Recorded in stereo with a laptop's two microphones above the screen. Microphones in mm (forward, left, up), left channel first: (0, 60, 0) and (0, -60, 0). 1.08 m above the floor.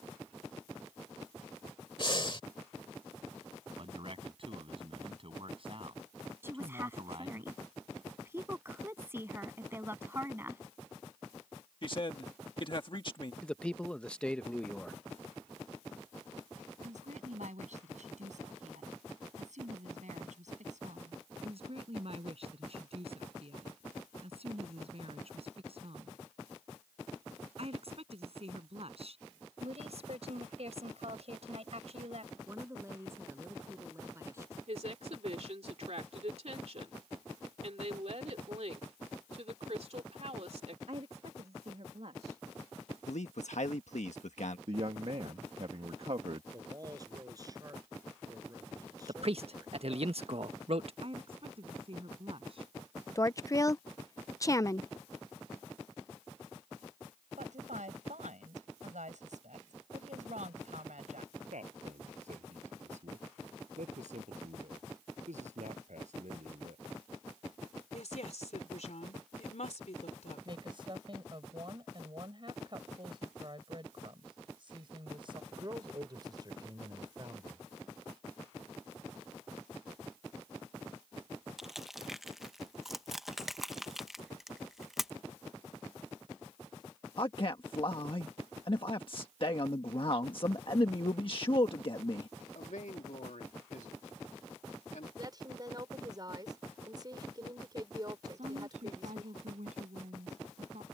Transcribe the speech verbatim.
But directed two of his men to work south. She was half a fairy. People could see her if they looked hard enough. He said, "It hath reached me." The people of the state of New York. It was greatly my wish that he should do so, he added, as soon as his marriage was fixed on. It was greatly my wish that he should do so, he added, as soon as his marriage was fixed on. I had expected to see her blush. Moody Spurgeon McPherson called here tonight after you left. One of the ladies had a little table led by his... His exhibitions attracted attention, and they led at length to the Crystal Palace. Ex I had expected to see her blush. Leaf was highly pleased with Gan. The young man, having recovered... The walls rose sharp. The priest at Ilinsko wrote... I had expected to see her blush. George Creel, chairman. But if I find, as I suspect, that he is wrong, Comrade Jack. Stop, then, said he to the smith. Let the simpleton know. This is not past mending yet. Yes, yes, said Beaujean. It must be looked up. Make a stuffing of one and one-half cupfuls of dry breadcrumbs, seasoning with salt. The girl's older sister came in and found them. I can't fly, and if I have to stay on the ground, some enemy will be sure to get me. A vain glory, is it? And let him then open his eyes and see if he can indicate the object he had previously.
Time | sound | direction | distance
2.0 | breathing | 45° left (ahead or behind) | ?
3.8 | a man speaking | 50° right (ahead or behind) | ?
6.4 | a woman speaking | 20° right (ahead or behind) | ?
11.8 | a man speaking | 45° left (ahead or behind) | ?
13.4 | a man speaking | 10° left (ahead or behind) | ?
16.8 | a woman speaking | 80° right | ?
21.4 | a woman speaking | 55° right (ahead or behind) | ?
27.6 | a woman speaking | 55° right (ahead or behind) | ?
29.6 | a woman speaking | 60° right (ahead or behind) | ?
32.5 | a woman speaking | 20° right (ahead or behind) | ?
34.7 | a woman speaking | 60° right (ahead or behind) | ?
40.9 | a woman speaking | 60° right (ahead or behind) | ?
43.1 | a man speaking | 70° left (ahead or behind) | ?
44.7 | a man speaking | 55° right (ahead or behind) | ?
46.5 | a man speaking | 30° right (ahead or behind) | ?
49.1 | a man speaking | 55° right (ahead or behind) | ?
51.0 | a woman speaking | 50° right (ahead or behind) | ?
53.1 | a woman speaking | 25° left (ahead or behind) | ?
57.4 | a woman speaking | 85° right | ?
61.5 | a man speaking | 75° right (ahead or behind) | ?
67.9 | a woman speaking | 70° left (ahead or behind) | ?
70.5 | a woman speaking | 40° right (ahead or behind) | ?
75.5 | a man speaking | 35° right (ahead or behind) | ?
81.6 | crushing | centre (ahead or behind) | ?
87.2 | a man speaking | 45° left (ahead or behind) | ?
92.5 | a man speaking | 75° left (ahead or behind) | ?
95.2 | a woman speaking | 35° right (ahead or behind) | ?
98.3 | a woman speaking | 70° right (ahead or behind) | ?